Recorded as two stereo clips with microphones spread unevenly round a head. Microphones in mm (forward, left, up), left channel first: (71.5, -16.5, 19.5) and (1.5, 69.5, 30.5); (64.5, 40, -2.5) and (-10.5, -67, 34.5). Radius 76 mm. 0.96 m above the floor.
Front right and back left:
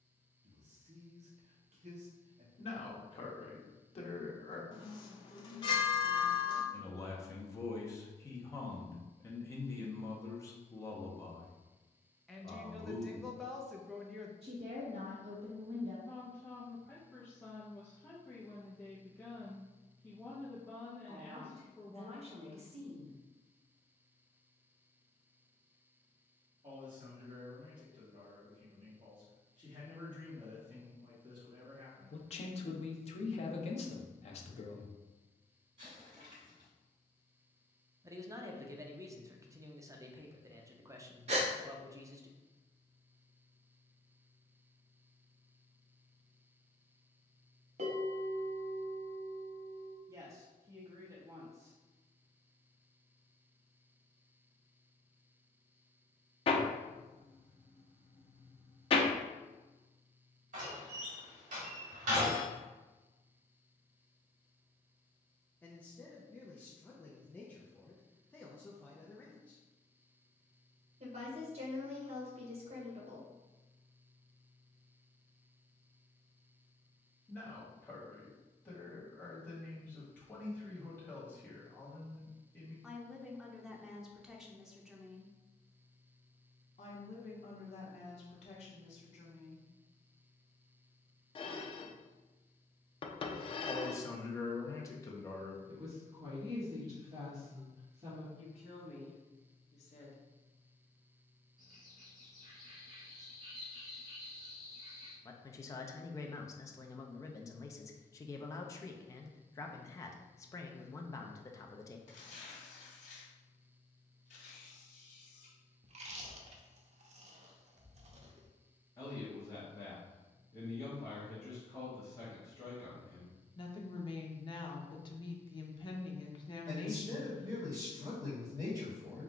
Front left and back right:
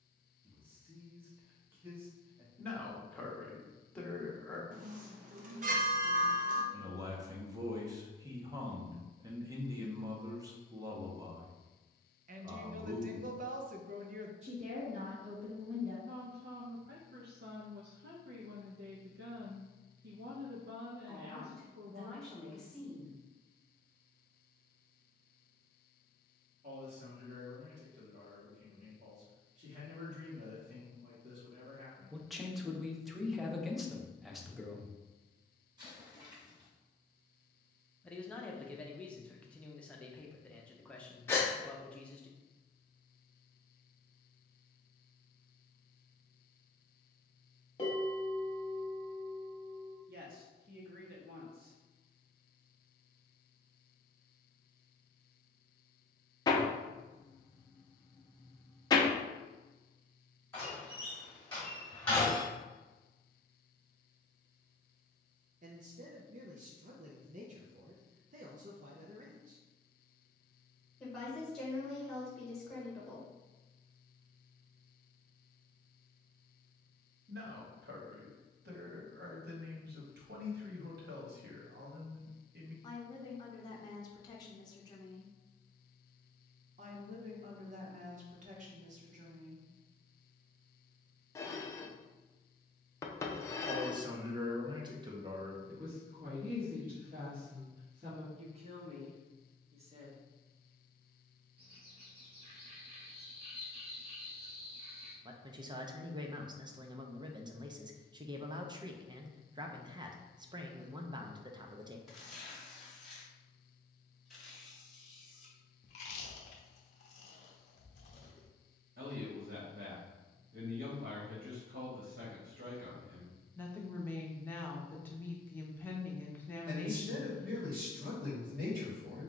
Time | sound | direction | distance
0.4 | a man speaking | 150° left | 1.0 m
2.6 | a man speaking | 25° right | 1.2 m
4.7 | a chime | 95° right | 0.6 m
6.7 | a man speaking | 55° right | 0.9 m
12.3 | a woman speaking | 130° right | 0.5 m
14.4 | a woman speaking | 175° right | 0.7 m
16.1 | a woman speaking | 125° right | 0.6 m
21.1 | a woman speaking | 130° left | 1.0 m
26.6 | a man speaking | 175° right | 1.3 m
32.1 | a man speaking | 30° right | 0.8 m
35.8 | an explosion | 170° left | 2.0 m
38.0 | a man speaking | 85° left | 0.6 m
41.3 | a gasp | 140° left | 0.5 m
47.8 | a bell | 125° left | 1.4 m
50.1 | a man speaking | 160° right | 1.0 m
56.5 | hammering | 10° right | 0.6 m
60.5 | a door slam | 130° left | 1.8 m
65.6 | a man speaking | 115° right | 0.6 m
71.0 | a woman speaking | 130° left | 1.4 m
77.3 | a man speaking | 125° right | 1.3 m
82.8 | a woman speaking | 35° left | 0.6 m
86.8 | a woman speaking | 90° right | 1.1 m
91.3 | dishes clattering | 10° right | 0.6 m
93.7 | a man speaking | 70° right | 0.8 m
95.7 | a woman speaking | 170° right | 1.9 m
98.4 | a woman speaking | 80° right | 1.1 m
101.6 | a bird | 170° right | 1.0 m
105.2 | a man speaking | 65° right | 0.5 m
112.1 | tearing paper | 40° right | 1.5 m
115.8 | chewing | 105° left | 0.7 m
119.0 | a man speaking | 110° right | 1.4 m
123.6 | a woman speaking | 10° right | 0.9 m
126.7 | a man speaking | 165° right | 1.4 m